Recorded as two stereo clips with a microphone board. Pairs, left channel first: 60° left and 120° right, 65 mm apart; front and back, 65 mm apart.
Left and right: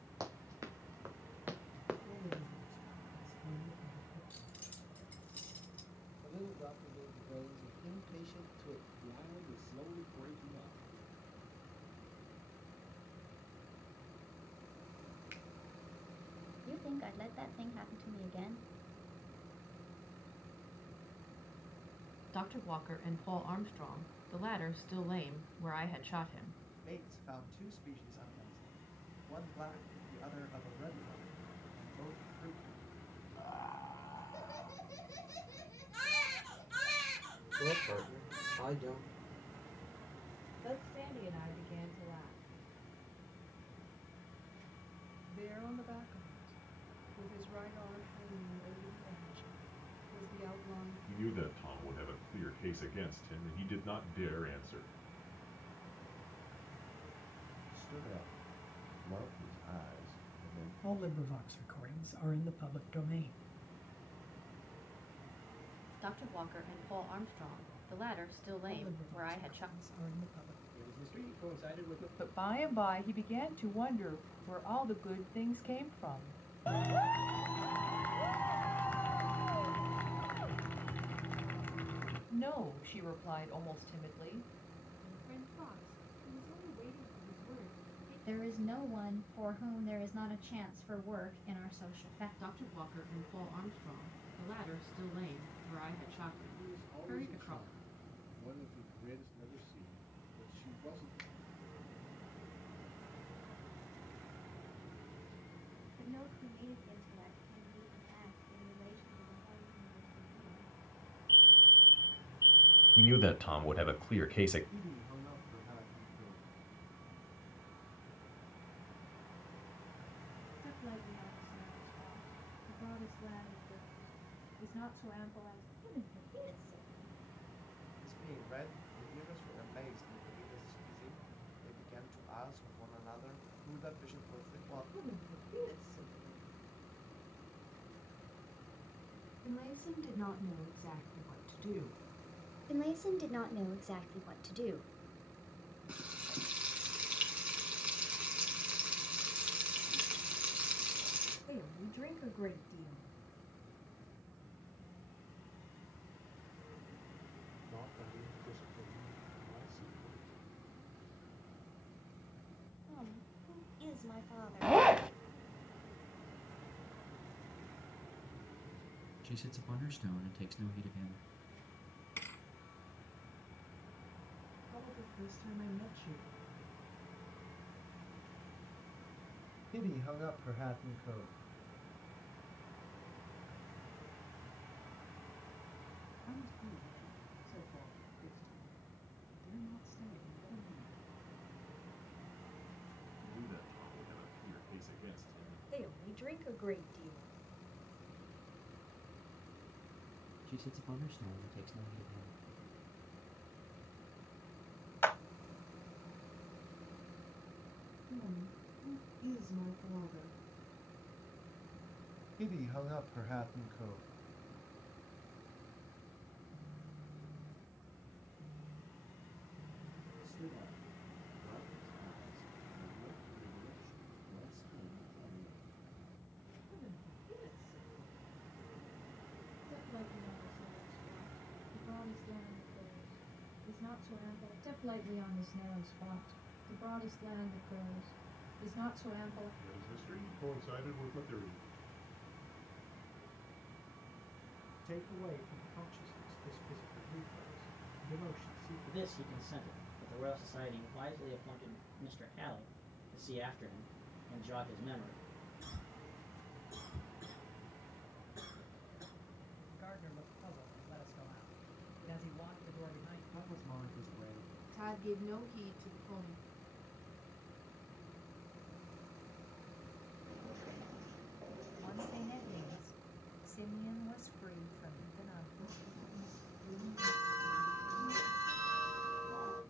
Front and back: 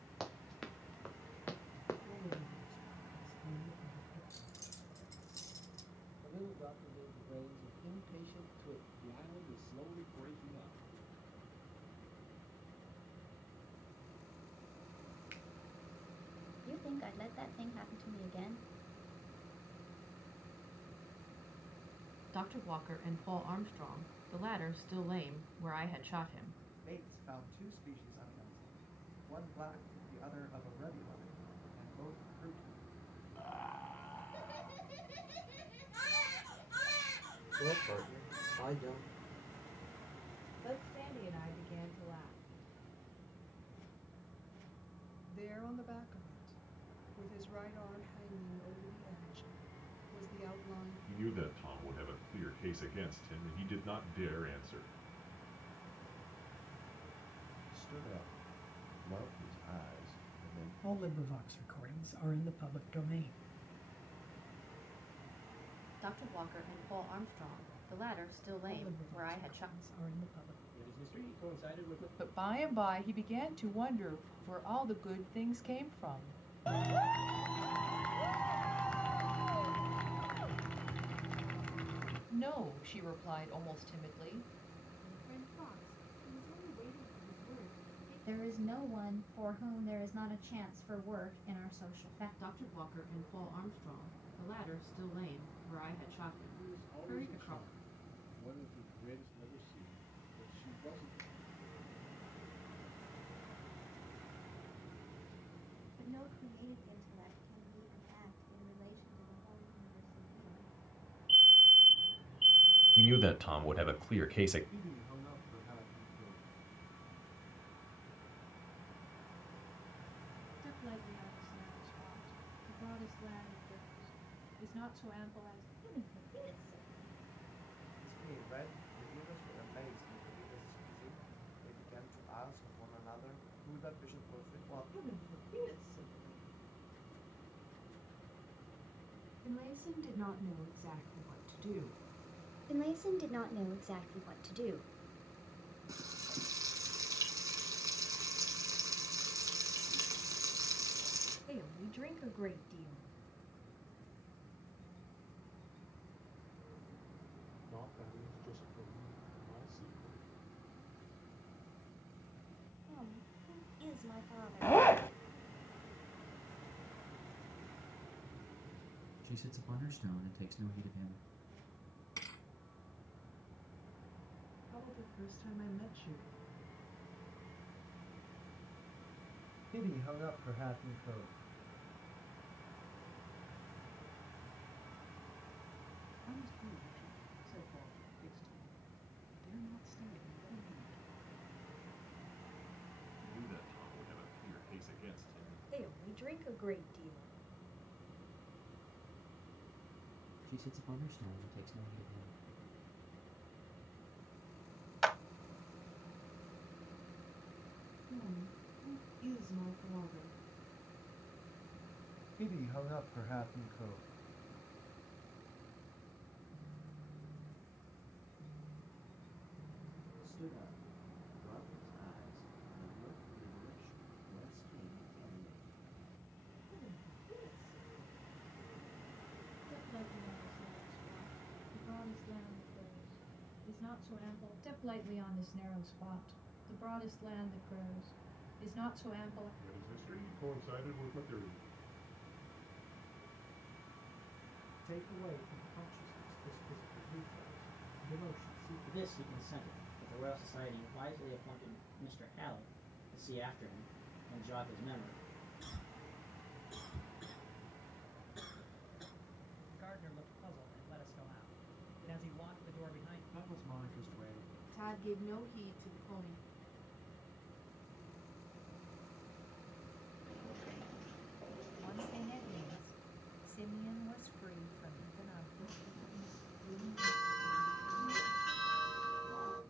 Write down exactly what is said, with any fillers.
A little drop of the brains an impatient twig. The island is slowly breaking up. You think I'd let that thing happen to me again? Doctor Walker and Paul Armstrong, the latter still lame, where I had shot him. Bates found two species on Wednesday. One black, the other of a red color, and both fruit. Well, partner, I don't. Both Sandy and I began to laugh. There on the back of it, with his right arm hanging over the edge, was the outline. He knew that Tom would have a clear case against him, and he did not dare answer. He stood up, rubbed his eyes, and then... All LibriVox recordings are in the public domain. Doctor Walker and Paul Armstrong, the latter still lame, where I had shot him. Are in the public. His history coincided with it. But by and by he began to wonder where all the good things came from. No, she replied almost timidly. My friend Fox, who was only waiting for his word. There is no one for whom there is not a chance for work in our social family. Doctor Walker and Paul Armstrong, the latter still lame, where I had shot him. He was always a child, one of the greatest never seen, but she wasn't. But no creative intellect can even act in relation to the whole universal being. He knew that Tom would have a clear case. Phoebe hung up her half-eaten Step lightly on this narrow spot. The broadest land of girls is not so ample as... Heaven forbid it, Sidney. This being read, the hearers were amazed at Louisa's squeezing. They began to ask of one another who that bishop was. Well, Heaven forbid it, Sidney. Finlayson did not know exactly what to do. Finlayson did not know exactly what to do. Hey, we drink a great deal. Not that it's just for me and my secret. Um, who is my father? She sits upon her stone and takes no heed of him. How about the first time I met you? Phoebe hung up her hat and coat. I must go, Richard, said Paul hastily. I dare not stay another minute. He knew that Tom would have a clear case against him. They only drink a great deal. She sits upon her stone and takes no heed of him. Um, who is my father? Phoebe hung up her hat and coat. He stood up, rubbed his eyes, and then looked in the direction whence came the cannonade. Heaven forbid it, Sidney. Step lightly on this narrow spot. The broadest land that grows is not so ample. Step lightly on this narrow spot. The broadest land that grows is not so ample. Yet his history coincided with Matherian. Take away from consciousness this physical reflex, and emotion see. For this he consented, but the Royal Society wisely appointed Mister Halley to see after him and jog his memory. The gardener looked puzzled and let us go out. But as he locked the door behind him... That was Monica's way. Todd gave no heed to the pony. One thing at least, Simeon was free from economic...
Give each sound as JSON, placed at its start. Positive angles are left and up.
{"t": 0.2, "sound": "running footsteps", "azimuth_deg": -90, "distance_m": 2.5}
{"t": 2.0, "sound": "a man speaking", "azimuth_deg": -80, "distance_m": 3.0}
{"t": 4.3, "sound": "keys jangling", "azimuth_deg": 0, "distance_m": 1.5}
{"t": 6.2, "sound": "a man speaking", "azimuth_deg": 155, "distance_m": 1.1}
{"t": 9.0, "sound": "a man speaking", "azimuth_deg": -75, "distance_m": 4.5}
{"t": 15.3, "sound": "a finger snap", "azimuth_deg": -145, "distance_m": 1.6}
{"t": 16.7, "sound": "a woman speaking", "azimuth_deg": -65, "distance_m": 1.1}
{"t": 22.3, "sound": "a woman speaking", "azimuth_deg": 120, "distance_m": 1.6}
{"t": 26.9, "sound": "a man speaking", "azimuth_deg": 135, "distance_m": 1.3}
{"t": 33.4, "sound": "laughter", "azimuth_deg": 55, "distance_m": 2.0}
{"t": 35.9, "sound": "a baby crying", "azimuth_deg": -30, "distance_m": 2.5}
{"t": 37.6, "sound": "a woman speaking", "azimuth_deg": -55, "distance_m": 5.5}
{"t": 40.6, "sound": "a woman speaking", "azimuth_deg": -65, "distance_m": 5.5}
{"t": 45.3, "sound": "a woman speaking", "azimuth_deg": -75, "distance_m": 1.0}
{"t": 51.1, "sound": "a man speaking", "azimuth_deg": 115, "distance_m": 1.7}
{"t": 57.7, "sound": "a man speaking", "azimuth_deg": -115, "distance_m": 1.0}
{"t": 60.8, "sound": "a man speaking", "azimuth_deg": 30, "distance_m": 1.3}
{"t": 66.0, "sound": "a woman speaking", "azimuth_deg": -165, "distance_m": 1.6}
{"t": 68.7, "sound": "a man speaking", "azimuth_deg": -50, "distance_m": 1.0}
{"t": 70.7, "sound": "a man speaking", "azimuth_deg": -50, "distance_m": 5.5}
{"t": 72.2, "sound": "a woman speaking", "azimuth_deg": 95, "distance_m": 1.0}
{"t": 76.7, "sound": "a clap", "azimuth_deg": 45, "distance_m": 0.8}
{"t": 82.3, "sound": "a woman speaking", "azimuth_deg": 55, "distance_m": 1.4}
{"t": 85.0, "sound": "a woman speaking", "azimuth_deg": -55, "distance_m": 2.5}
{"t": 88.3, "sound": "a woman speaking", "azimuth_deg": -175, "distance_m": 1.4}
{"t": 92.4, "sound": "a woman speaking", "azimuth_deg": -45, "distance_m": 3.0}
{"t": 96.6, "sound": "a man speaking", "azimuth_deg": -60, "distance_m": 6.0}
{"t": 101.2, "sound": "a finger snap", "azimuth_deg": 160, "distance_m": 2.5}
{"t": 106.0, "sound": "a woman speaking", "azimuth_deg": -160, "distance_m": 2.0}
{"t": 111.3, "sound": "a fire alarm", "azimuth_deg": -95, "distance_m": 3.5}
{"t": 113.0, "sound": "a man speaking", "azimuth_deg": 105, "distance_m": 1.0}
{"t": 114.7, "sound": "a man speaking", "azimuth_deg": -105, "distance_m": 2.5}
{"t": 120.6, "sound": "a woman speaking", "azimuth_deg": 100, "distance_m": 2.0}
{"t": 125.8, "sound": "a woman speaking", "azimuth_deg": -70, "distance_m": 5.5}
{"t": 128.0, "sound": "a man speaking", "azimuth_deg": -15, "distance_m": 1.7}
{"t": 134.9, "sound": "a woman speaking", "azimuth_deg": -80, "distance_m": 5.0}
{"t": 139.4, "sound": "a woman speaking", "azimuth_deg": 120, "distance_m": 2.0}
{"t": 142.7, "sound": "a woman speaking", "azimuth_deg": 130, "distance_m": 1.1}
{"t": 145.9, "sound": "frying", "azimuth_deg": 170, "distance_m": 1.6}
{"t": 151.5, "sound": "a woman speaking", "azimuth_deg": 75, "distance_m": 2.0}
{"t": 157.7, "sound": "a man speaking", "azimuth_deg": -80, "distance_m": 6.0}
{"t": 162.9, "sound": "a woman speaking", "azimuth_deg": 120, "distance_m": 1.1}
{"t": 164.6, "sound": "a zipper", "azimuth_deg": -50, "distance_m": 0.6}
{"t": 169.2, "sound": "a man speaking", "azimuth_deg": 145, "distance_m": 2.5}
{"t": 172.2, "sound": "a thud", "azimuth_deg": 10, "distance_m": 1.2}
{"t": 174.7, "sound": "a woman speaking", "azimuth_deg": -70, "distance_m": 4.0}
{"t": 179.7, "sound": "a man speaking", "azimuth_deg": 170, "distance_m": 1.0}
{"t": 186.3, "sound": "a woman speaking", "azimuth_deg": 95, "distance_m": 2.0}
{"t": 193.2, "sound": "a man speaking", "azimuth_deg": -105, "distance_m": 2.5}
{"t": 195.7, "sound": "a woman speaking", "azimuth_deg": 125, "distance_m": 1.3}
{"t": 200.5, "sound": "a man speaking", "azimuth_deg": 180, "distance_m": 1.7}
{"t": 205.0, "sound": "a clap", "azimuth_deg": 90, "distance_m": 1.1}
{"t": 208.1, "sound": "a woman speaking", "azimuth_deg": -80, "distance_m": 4.0}
{"t": 212.4, "sound": "a man speaking", "azimuth_deg": -35, "distance_m": 1.2}
{"t": 216.3, "sound": "a phone buzzing", "azimuth_deg": -55, "distance_m": 3.5}
{"t": 220.2, "sound": "a man speaking", "azimuth_deg": -110, "distance_m": 2.5}
{"t": 226.7, "sound": "a woman speaking", "azimuth_deg": -35, "distance_m": 4.0}
{"t": 229.7, "sound": "a woman speaking", "azimuth_deg": -95, "distance_m": 4.0}
{"t": 234.6, "sound": "a woman speaking", "azimuth_deg": -100, "distance_m": 4.5}
{"t": 239.6, "sound": "a man speaking", "azimuth_deg": 155, "distance_m": 1.9}
{"t": 244.8, "sound": "a man speaking", "azimuth_deg": -25, "distance_m": 1.8}
{"t": 248.9, "sound": "a man speaking", "azimuth_deg": -55, "distance_m": 3.5}
{"t": 255.6, "sound": "a cough", "azimuth_deg": -90, "distance_m": 4.5}
{"t": 259.7, "sound": "a man speaking", "azimuth_deg": 60, "distance_m": 1.7}
{"t": 263.3, "sound": "a man speaking", "azimuth_deg": 85, "distance_m": 2.5}
{"t": 264.7, "sound": "a woman speaking", "azimuth_deg": -55, "distance_m": 3.0}
{"t": 270.3, "sound": "footsteps", "azimuth_deg": -85, "distance_m": 4.5}
{"t": 271.8, "sound": "a woman speaking", "azimuth_deg": 45, "distance_m": 1.2}
{"t": 275.6, "sound": "a chime", "azimuth_deg": -90, "distance_m": 3.5}